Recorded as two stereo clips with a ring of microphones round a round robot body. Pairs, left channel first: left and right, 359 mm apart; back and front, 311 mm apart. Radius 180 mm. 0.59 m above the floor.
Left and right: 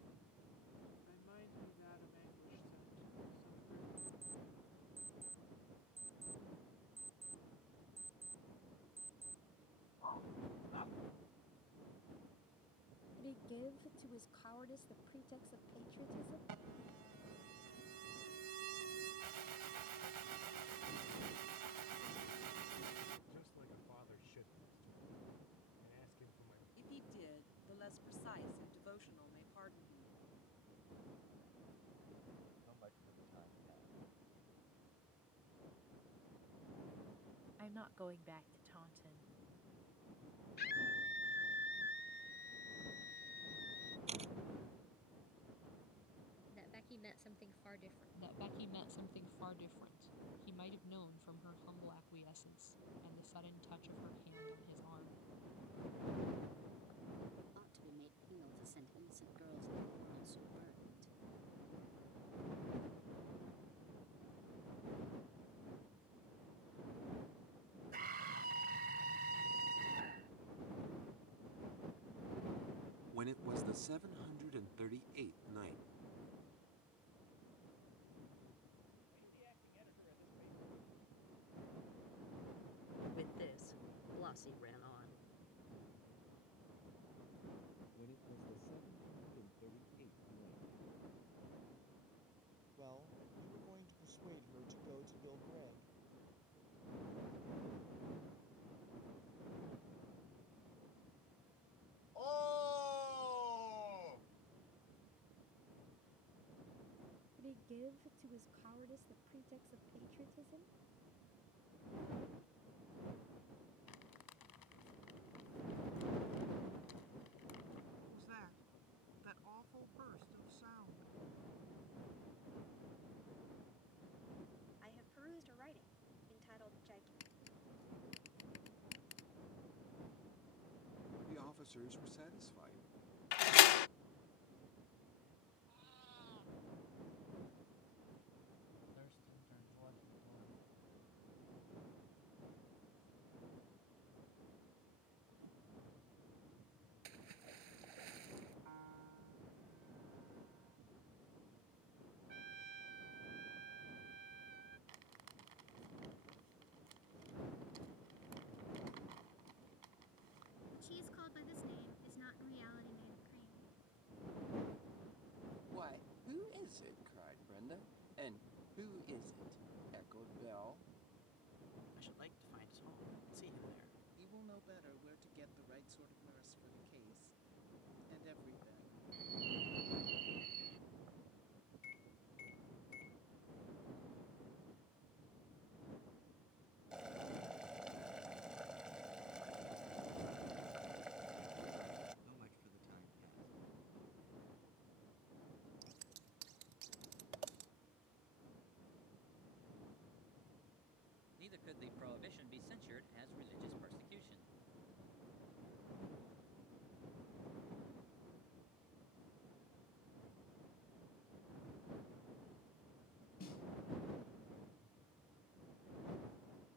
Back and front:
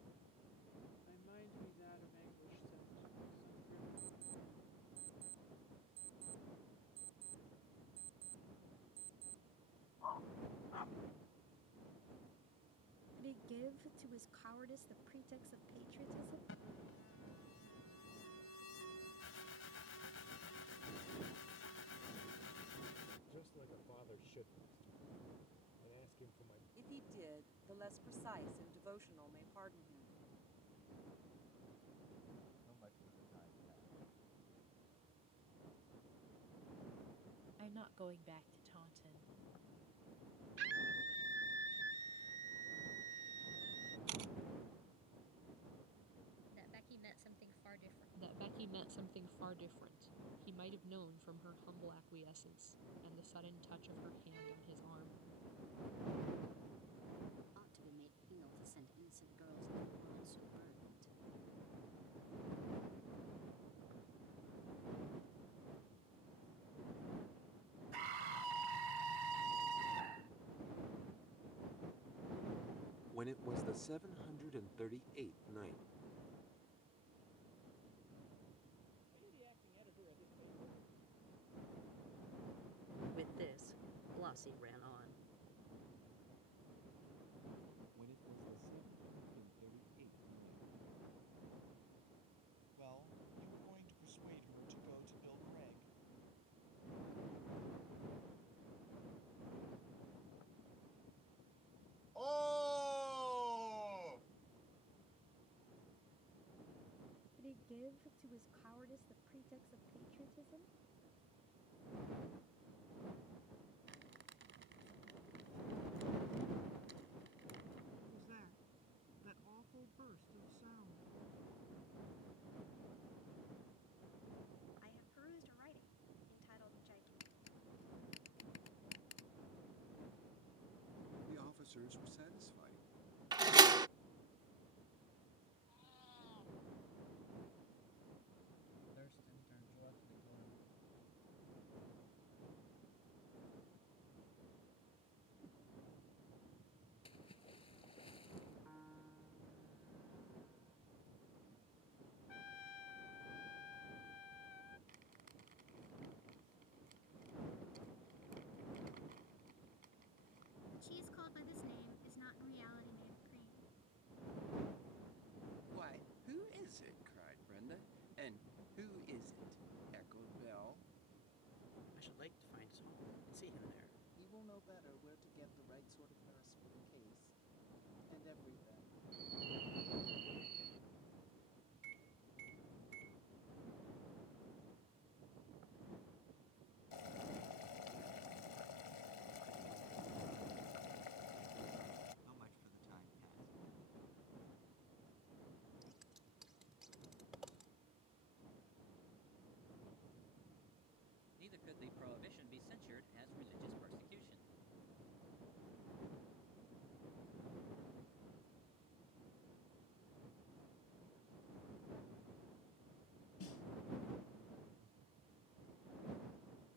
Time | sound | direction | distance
1.1 | a woman speaking | 130° left | ?
4.0 | an alarm clock | 5° right | ?
10.0 | a dog barking | 165° left | ?
13.2 | a woman speaking | 20° left | ?
16.5 | an alarm | 125° right | ?
23.3 | a man speaking | 110° left | ?
26.8 | a woman speaking | 75° left | ?
32.6 | a man speaking | 90° right | ?
37.6 | a woman speaking | 15° right | ?
40.6 | a scream | 30° left | ?
44.1 | a camera shutter | 15° right | ?
46.5 | a woman speaking | straight ahead | ?
48.2 | a woman speaking | 45° left | ?
54.3 | a violin | 10° right | ?
57.5 | a woman speaking | 35° right | ?
67.9 | a scream | 25° right | ?
73.1 | a man speaking | 90° right | ?
79.1 | a man speaking | 75° left | ?
83.1 | a woman speaking | 40° left | ?
88.0 | a man speaking | 25° left | ?
92.8 | a man speaking | 10° right | ?
102.2 | a shout | 90° left | ?
107.4 | a woman speaking | 80° right | ?
113.9 | crumpling | 55° left | ?
118.0 | a woman speaking | 70° right | ?
124.8 | a woman speaking | straight behind | ?
127.2 | tapping | 140° left | ?
131.3 | a man speaking | straight ahead | ?
133.3 | a door slam | 80° left | ?
135.7 | a cat meowing | 140° right | ?
138.9 | a man speaking | 125° left | ?
145.4 | a whoosh | 85° right | ?
147.1 | a splash | 105° right | ?
148.7 | a piano | 85° right | ?
152.3 | a trumpet | 150° right | ?
154.9 | crumpling | 70° right | ?
160.7 | a woman speaking | 145° left | ?
165.7 | a woman speaking | 20° right | ?
172.0 | a man speaking | 125° left | ?
174.2 | a woman speaking | 115° right | ?
179.1 | a bird | 50° right | ?
181.8 | a microwave | 50° left | ?
186.9 | boiling | straight behind | ?
192.2 | a man speaking | 25° right | ?
195.8 | scissors | 90° right | ?
201.4 | a man speaking | 45° right | ?
213.4 | a snare drum | 150° left | ?